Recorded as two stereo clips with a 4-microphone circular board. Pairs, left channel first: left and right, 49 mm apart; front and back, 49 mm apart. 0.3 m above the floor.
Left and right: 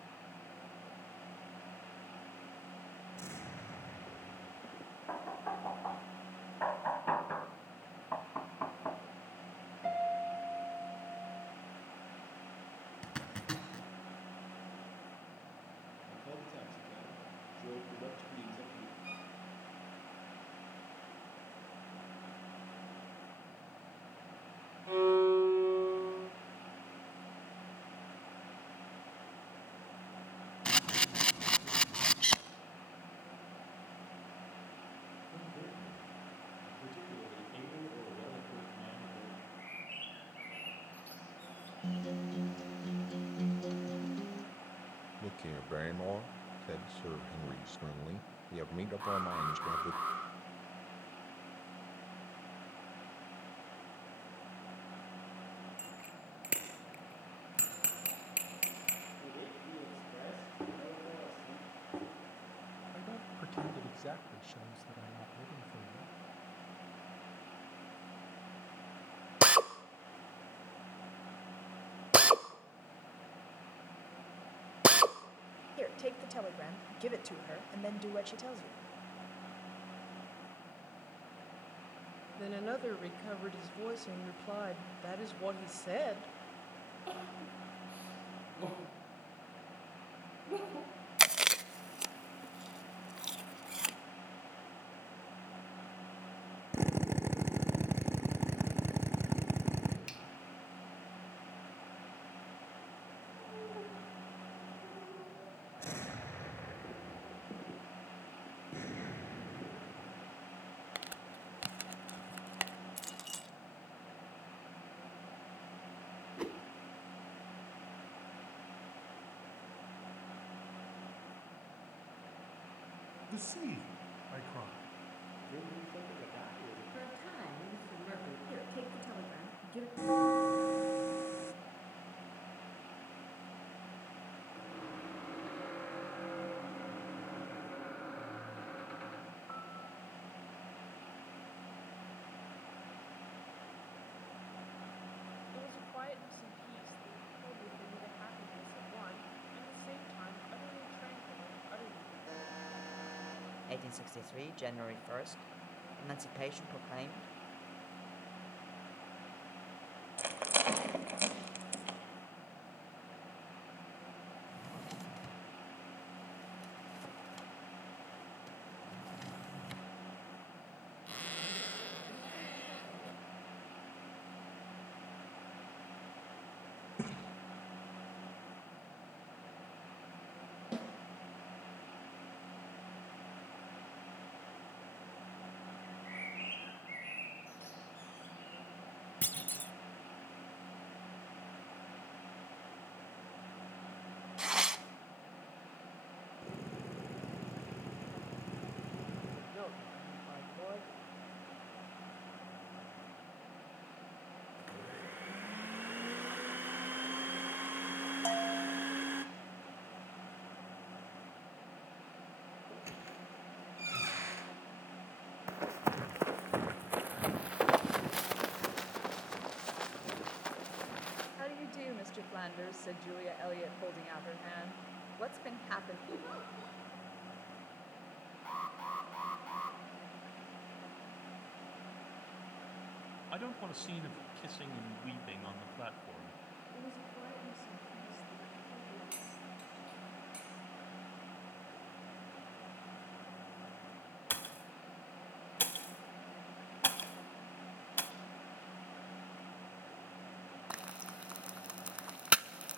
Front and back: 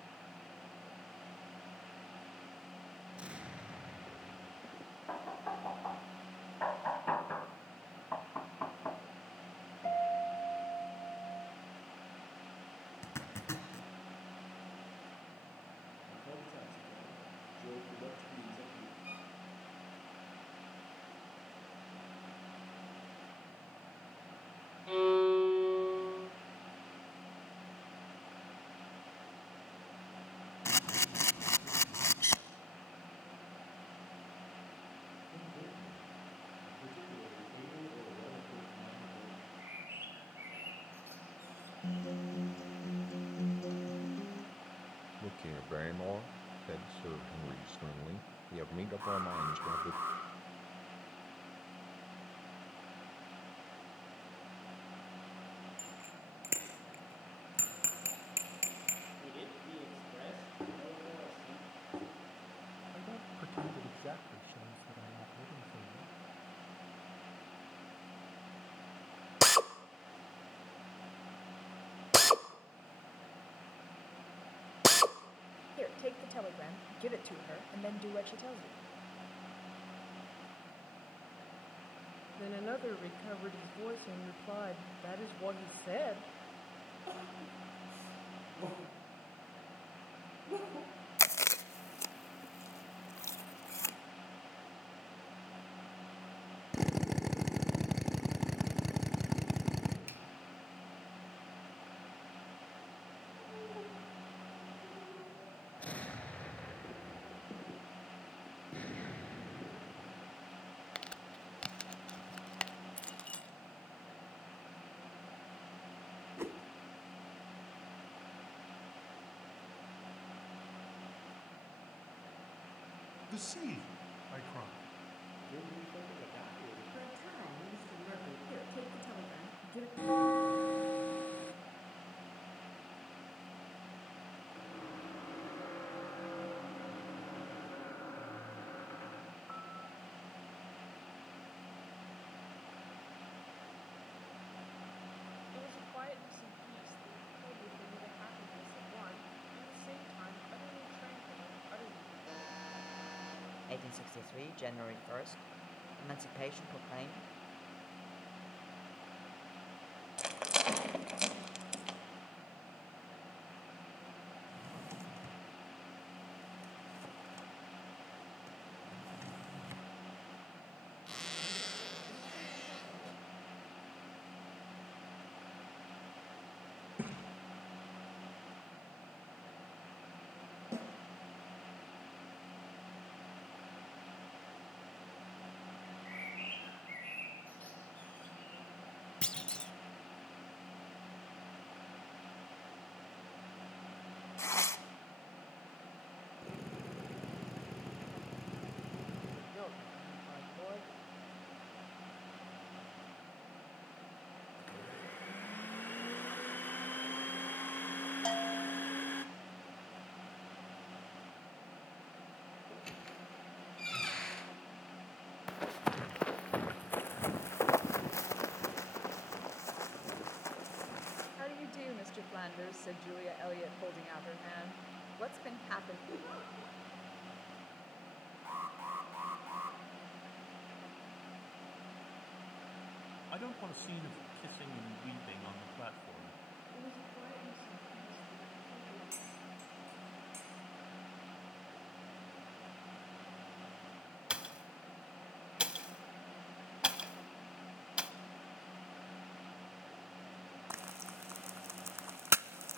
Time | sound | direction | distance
3.1 | an explosion | 110° left | 1.4 m
5.1 | knocking | 50° left | 1.0 m
9.8 | a piano | 20° right | 4 m
13.0 | a zipper | 20° left | 2.5 m
16.1 | a man speaking | 20° left | 7 m
19.0 | a violin | 140° right | 2 m
24.9 | a violin | 105° right | 1.9 m
30.6 | a camera shutter | 20° left | 0.5 m
35.3 | a man speaking | 10° right | 10 m
39.4 | a bird | 140° left | 4 m
41.8 | a guitar | straight ahead | 2.5 m
45.2 | a man speaking | 160° left | 0.9 m
49.0 | an alarm | 145° right | 7.5 m
55.8 | a bicycle bell | 150° right | 4 m
59.2 | a man speaking | 95° left | 6.5 m
60.6 | dishes clattering | 135° right | 8.5 m
62.9 | a man speaking | 160° left | 1.5 m
69.4 | a drill | 90° right | 0.5 m
75.8 | a woman speaking | 20° left | 1.2 m
82.4 | a woman speaking | 10° right | 1.2 m
87.1 | crying | 145° right | 7 m
91.2 | chewing | 15° right | 0.5 m
96.7 | a drill | 95° right | 1.3 m
100.1 | a finger snap | 160° right | 1.7 m
103.4 | laughter | 95° right | 1.7 m
105.8 | an explosion | 60° left | 2.5 m
111.0 | crumpling | 60° right | 0.5 m
113.0 | a clink | 15° left | 0.7 m
116.4 | a whoosh | 155° right | 0.6 m
123.3 | a man speaking | 90° right | 2.5 m
125.4 | a man speaking | 55° right | 5.5 m
126.9 | a woman speaking | 155° right | 4.5 m
128.5 | a woman speaking | 40° right | 3.5 m
130.0 | a bell | 55° left | 1.0 m
134.6 | a squeak | 25° left | 3 m
139.5 | a piano | 95° left | 1.9 m
145.5 | a woman speaking | 125° left | 1.7 m
152.3 | a buzzer | 100° right | 8.5 m
153.7 | a man speaking | 30° right | 0.9 m
160.2 | a rattle | 105° right | 2 m
164.5 | a drawer | 175° right | 1.5 m
171.1 | a zipper | 70° left | 0.7 m
177.0 | a splash | 125° left | 6.5 m
180.7 | a snare drum | 165° right | 6 m
185.8 | a bird | 55° left | 6.5 m
189.2 | a clunk | 60° left | 0.6 m
194.4 | tearing paper | 15° right | 0.6 m
196.4 | a drill | 90° left | 5.5 m
199.5 | a man speaking | 55° right | 1.4 m
204.6 | a blender | 45° right | 2 m
208.2 | a bell | 65° left | 2.5 m
212.7 | a squeak | 80° right | 3 m
215.5 | running footsteps | 90° right | 1.5 m
221.4 | a woman speaking | 50° left | 1.1 m
226.1 | a giggle | 20° left | 5 m
228.4 | an alarm | 150° left | 2.5 m
233.3 | a man speaking | 30° right | 1.6 m
236.7 | a woman speaking | 115° left | 5.5 m
239.1 | cutlery clinking | 155° right | 5.5 m
244.3 | a pop | 115° left | 1.1 m
250.7 | frying | 155° right | 0.5 m